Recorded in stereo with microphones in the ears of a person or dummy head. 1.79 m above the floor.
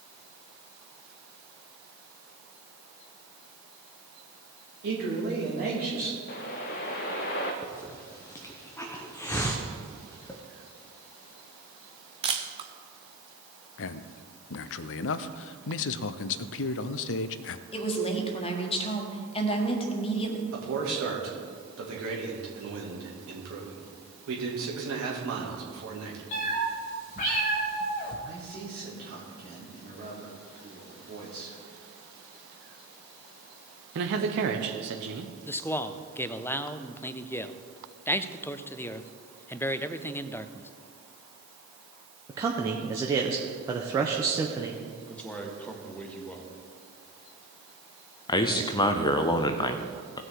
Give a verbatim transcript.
Eagerly and anxiously. And naturally enough, Missus Hawkins appeared on the stage at... It was late when I reached home, and I went immediately... A poor start, but the gradient and wind improving. We did six and a half miles before night. I see, said Tom again, in a rather cool voice. Can I have the carriage? Said Jean. The squall gave a loud and plaintive yell, dashed the torch to the earth, and buried everything in darkness. Accompanied, as it is, by the Thrush's symphony. That's why I come to wake you up. I used to come out here alone at night,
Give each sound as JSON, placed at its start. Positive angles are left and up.
{"t": 4.8, "sound": "a man speaking", "side_deg": -60, "distance_m": 3.5}
{"t": 6.3, "sound": "a whoosh", "side_deg": 40, "distance_m": 0.9}
{"t": 7.6, "sound": "a hiss", "side_deg": 10, "distance_m": 0.8}
{"t": 12.2, "sound": "a camera shutter", "side_deg": -25, "distance_m": 0.8}
{"t": 13.8, "sound": "a man speaking", "side_deg": 70, "distance_m": 0.6}
{"t": 17.7, "sound": "a woman speaking", "side_deg": 30, "distance_m": 1.6}
{"t": 20.5, "sound": "a man speaking", "side_deg": -70, "distance_m": 2.5}
{"t": 26.3, "sound": "a cat meowing", "side_deg": 30, "distance_m": 1.2}
{"t": 28.2, "sound": "a man speaking", "side_deg": -45, "distance_m": 4.5}
{"t": 34.0, "sound": "a man speaking", "side_deg": -50, "distance_m": 0.8}
{"t": 35.5, "sound": "a man speaking", "side_deg": 10, "distance_m": 0.6}
{"t": 42.3, "sound": "a man speaking", "side_deg": -15, "distance_m": 0.8}
{"t": 45.1, "sound": "a man speaking", "side_deg": 5, "distance_m": 1.6}
{"t": 48.3, "sound": "a man speaking", "side_deg": 20, "distance_m": 0.6}